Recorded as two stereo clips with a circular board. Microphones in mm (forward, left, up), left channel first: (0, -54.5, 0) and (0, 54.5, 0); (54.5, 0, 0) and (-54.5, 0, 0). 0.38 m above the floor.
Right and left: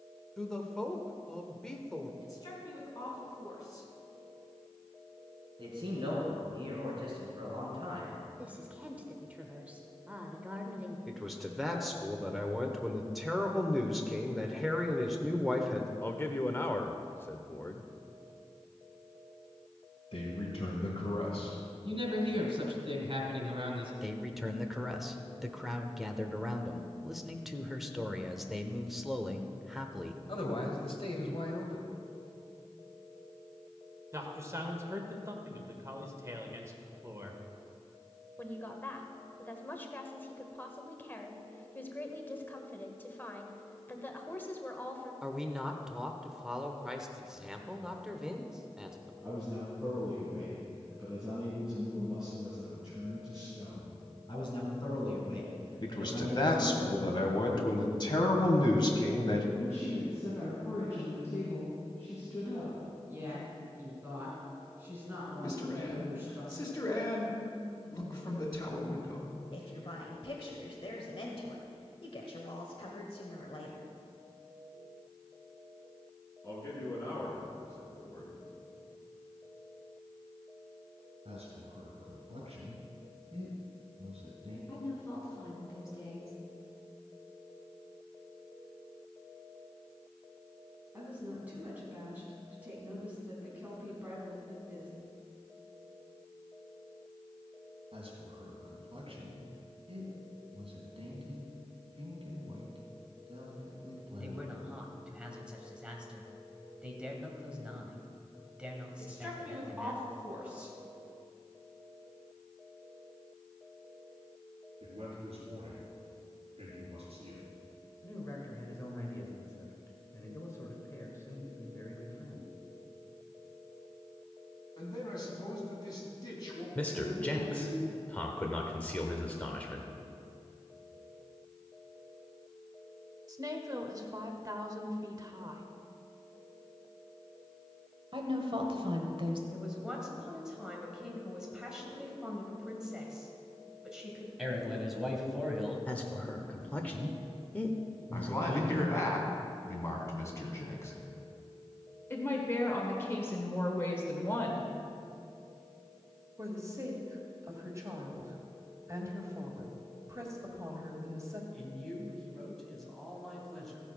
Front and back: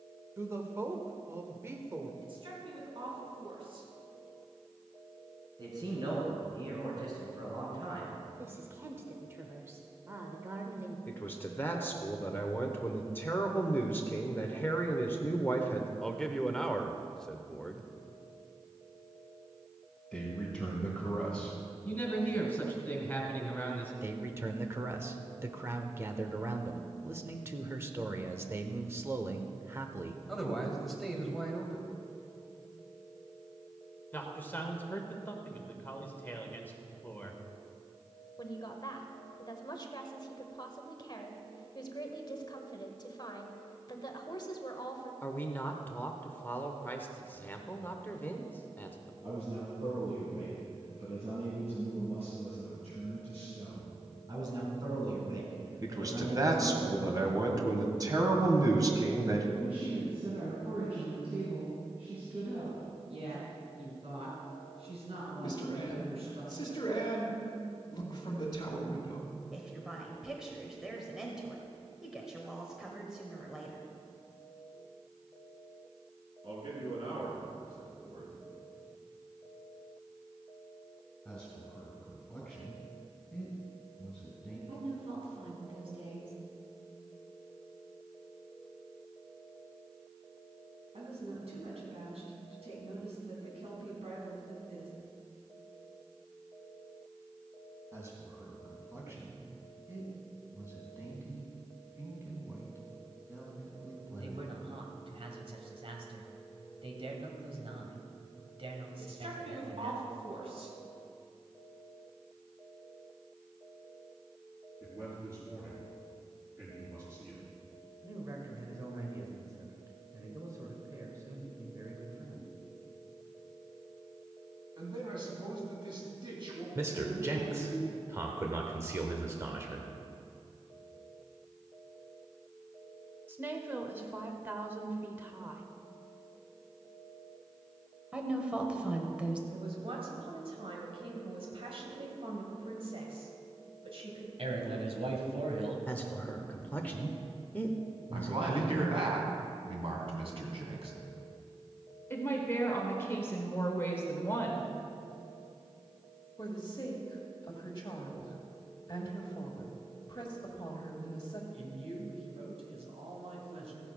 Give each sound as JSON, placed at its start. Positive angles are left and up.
{"t": 0.4, "sound": "a woman speaking", "azimuth_deg": -165, "distance_m": 0.9}
{"t": 2.2, "sound": "a woman speaking", "azimuth_deg": -145, "distance_m": 3.5}
{"t": 5.6, "sound": "a man speaking", "azimuth_deg": 130, "distance_m": 4.0}
{"t": 8.4, "sound": "a woman speaking", "azimuth_deg": 145, "distance_m": 0.9}
{"t": 11.1, "sound": "a man speaking", "azimuth_deg": 5, "distance_m": 0.9}
{"t": 16.0, "sound": "a man speaking", "azimuth_deg": -75, "distance_m": 0.8}
{"t": 20.1, "sound": "a man speaking", "azimuth_deg": -85, "distance_m": 1.7}
{"t": 21.9, "sound": "a man speaking", "azimuth_deg": 75, "distance_m": 2.5}
{"t": 24.0, "sound": "a man speaking", "azimuth_deg": 175, "distance_m": 0.8}
{"t": 30.3, "sound": "a man speaking", "azimuth_deg": -90, "distance_m": 2.0}
{"t": 34.1, "sound": "a man speaking", "azimuth_deg": 55, "distance_m": 1.4}
{"t": 38.4, "sound": "a woman speaking", "azimuth_deg": -25, "distance_m": 1.2}
{"t": 45.2, "sound": "a man speaking", "azimuth_deg": 15, "distance_m": 1.0}
{"t": 49.2, "sound": "a man speaking", "azimuth_deg": 175, "distance_m": 4.5}
{"t": 54.3, "sound": "a man speaking", "azimuth_deg": -135, "distance_m": 4.5}
{"t": 55.8, "sound": "a man speaking", "azimuth_deg": -130, "distance_m": 1.8}
{"t": 59.6, "sound": "a woman speaking", "azimuth_deg": -150, "distance_m": 3.5}
{"t": 63.1, "sound": "a woman speaking", "azimuth_deg": 160, "distance_m": 4.5}
{"t": 65.4, "sound": "a man speaking", "azimuth_deg": -35, "distance_m": 2.0}
{"t": 69.5, "sound": "a woman speaking", "azimuth_deg": -95, "distance_m": 1.2}
{"t": 76.4, "sound": "a man speaking", "azimuth_deg": -150, "distance_m": 4.5}
{"t": 81.2, "sound": "a man speaking", "azimuth_deg": 80, "distance_m": 2.5}
{"t": 84.7, "sound": "a woman speaking", "azimuth_deg": -145, "distance_m": 4.5}
{"t": 90.9, "sound": "a woman speaking", "azimuth_deg": 165, "distance_m": 4.0}
{"t": 97.9, "sound": "a man speaking", "azimuth_deg": 115, "distance_m": 3.5}
{"t": 104.2, "sound": "a man speaking", "azimuth_deg": 170, "distance_m": 1.9}
{"t": 109.0, "sound": "a woman speaking", "azimuth_deg": 165, "distance_m": 3.0}
{"t": 114.8, "sound": "a man speaking", "azimuth_deg": 115, "distance_m": 4.5}
{"t": 118.0, "sound": "a man speaking", "azimuth_deg": -140, "distance_m": 1.9}
{"t": 124.8, "sound": "a man speaking", "azimuth_deg": -140, "distance_m": 3.5}
{"t": 126.8, "sound": "a man speaking", "azimuth_deg": -150, "distance_m": 1.0}
{"t": 133.3, "sound": "a woman speaking", "azimuth_deg": 120, "distance_m": 1.0}
{"t": 138.1, "sound": "a woman speaking", "azimuth_deg": 105, "distance_m": 1.4}
{"t": 139.5, "sound": "a man speaking", "azimuth_deg": 175, "distance_m": 2.0}
{"t": 144.4, "sound": "a man speaking", "azimuth_deg": 175, "distance_m": 1.9}
{"t": 145.9, "sound": "a man speaking", "azimuth_deg": -40, "distance_m": 0.8}
{"t": 148.1, "sound": "a man speaking", "azimuth_deg": -150, "distance_m": 2.5}
{"t": 152.1, "sound": "a woman speaking", "azimuth_deg": -45, "distance_m": 1.5}
{"t": 156.4, "sound": "a woman speaking", "azimuth_deg": 45, "distance_m": 1.6}
{"t": 161.5, "sound": "a man speaking", "azimuth_deg": -175, "distance_m": 3.0}